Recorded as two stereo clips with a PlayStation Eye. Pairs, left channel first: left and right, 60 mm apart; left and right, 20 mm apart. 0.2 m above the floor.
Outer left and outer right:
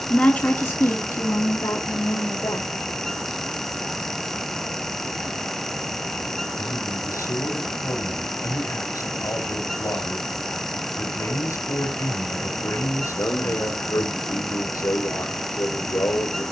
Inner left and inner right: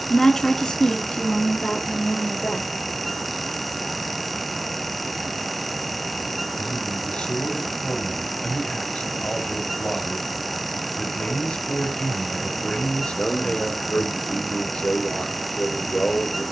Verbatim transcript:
And I try to sleep a few moments out when holding my breath. This is the Bacillus colon untaxed outward fly. The veins toward him that are brainless. Some may have heard the Hebrews say that when we go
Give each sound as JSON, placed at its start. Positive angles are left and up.
{"t": 0.1, "sound": "a woman speaking", "side_deg": 20, "distance_m": 2.5}
{"t": 6.6, "sound": "a man speaking", "side_deg": 65, "distance_m": 3.5}
{"t": 13.1, "sound": "a man speaking", "side_deg": 75, "distance_m": 5.0}